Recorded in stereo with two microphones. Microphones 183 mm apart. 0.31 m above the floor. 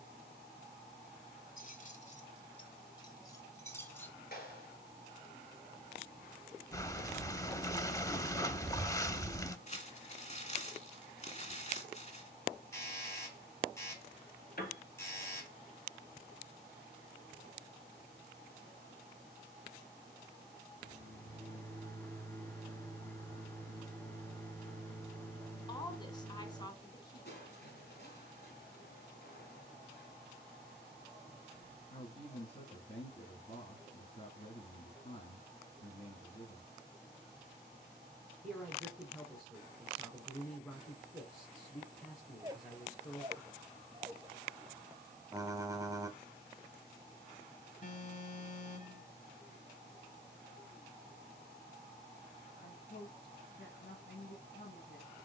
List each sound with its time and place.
1.6 s keys jangling: 50° left (ahead or behind), 1.3 m; by 4.2 s 10° left (ahead or behind), 2 m
4.3 s a clap: 55° left (ahead or behind), 4 m
6.7 s breathing: 20° left (ahead or behind), 0.8 m
9.7 s crumpling: 40° left (ahead or behind), 2 m
12.7 s a doorbell: 15° left (ahead or behind), 3.5 m
14.6 s a piano: 55° left (ahead or behind), 2.5 m
20.8 s a microwave: 10° left (ahead or behind), 1.8 m
25.7 s a woman speaking: 25° left (ahead or behind), 2 m
27.2 s crushing: 65° left (ahead or behind), 2.5 m
31.9 s a man speaking: 35° left (ahead or behind), 3 m
38.4 s a man speaking: 5° left (ahead or behind), 3 m
42.4 s a squeak: 20° right (ahead or behind), 0.8 m
45.3 s typing on a keyboard: 20° right (ahead or behind), 0.7 m
47.8 s an alarm: 50° left (ahead or behind), 1.5 m
52.6 s a woman speaking: 55° left (ahead or behind), 2.5 m